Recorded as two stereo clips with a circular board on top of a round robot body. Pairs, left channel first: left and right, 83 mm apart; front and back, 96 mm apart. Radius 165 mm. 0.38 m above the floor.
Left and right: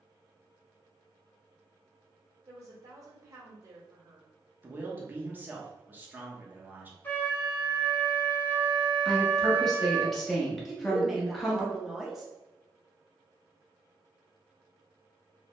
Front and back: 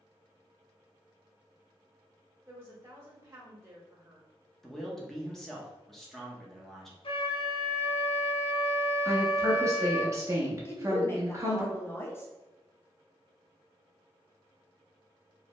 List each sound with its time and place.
2.5 s a woman speaking: 125° right, 1.2 m
4.6 s a man speaking: 80° right, 0.9 m
7.0 s a flute: 20° left, 1.0 m
9.1 s a woman speaking: 175° left, 0.8 m
10.7 s a woman speaking: 5° right, 0.8 m